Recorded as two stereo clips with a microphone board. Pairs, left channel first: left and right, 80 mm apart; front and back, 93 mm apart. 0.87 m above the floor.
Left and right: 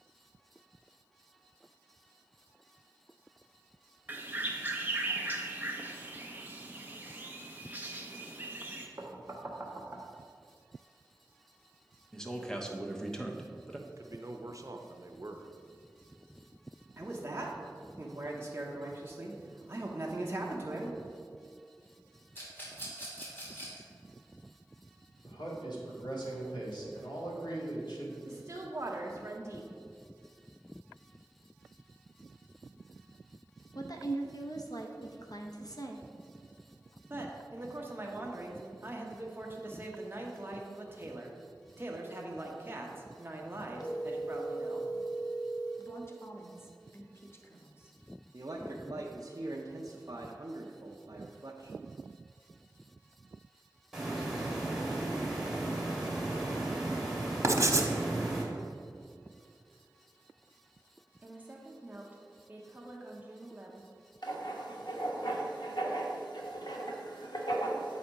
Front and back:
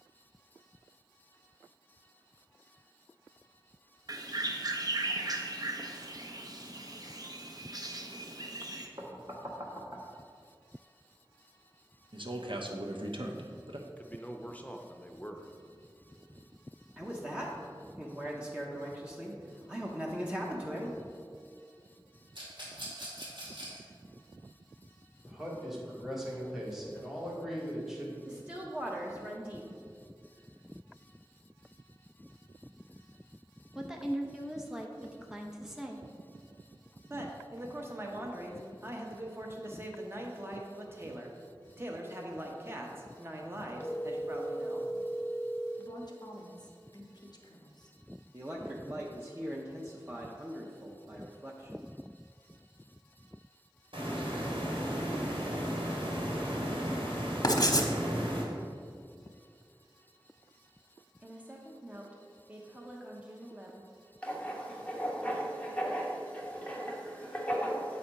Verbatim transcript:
His old castle would have returned. But it could be no worse off than they were. And was that? Inquired the Scarecrow anxiously. I hope nothing has happened to him. The hunt is progressing apace, and all agree that it should... Distilled waters run deep. What the interview was like, we declined to say. But, in the course of my wanderings, I had the good fortune to save the ninth life of a tailor. Tailors, having like cats, nine lives, as you probably know. Blunt almonds and peach kernels. The electric light is here intensified hundredfold by reflection. In a separate note, made public on June eleventh,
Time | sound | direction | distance
4.1 | a bird | 150° right | 0.7 m
9.0 | knocking | 145° right | 1.0 m
12.1 | a man speaking | 170° left | 0.9 m
13.9 | a man speaking | 65° right | 0.6 m
17.0 | a man speaking | 115° right | 0.8 m
22.4 | a rattle | 150° left | 2 m
25.2 | a man speaking | 95° left | 1.8 m
28.3 | a woman speaking | 110° right | 0.7 m
33.8 | a woman speaking | 95° left | 0.7 m
37.1 | a man speaking | 130° right | 1.0 m
43.8 | a phone ringing | 60° left | 0.7 m
45.8 | a woman speaking | 35° left | 1.0 m
48.3 | a man speaking | 115° right | 0.6 m
53.9 | a hiss | straight behind | 1.7 m
57.4 | writing | 40° right | 0.7 m
61.2 | a woman speaking | 125° right | 0.9 m
64.2 | writing | 75° left | 1.0 m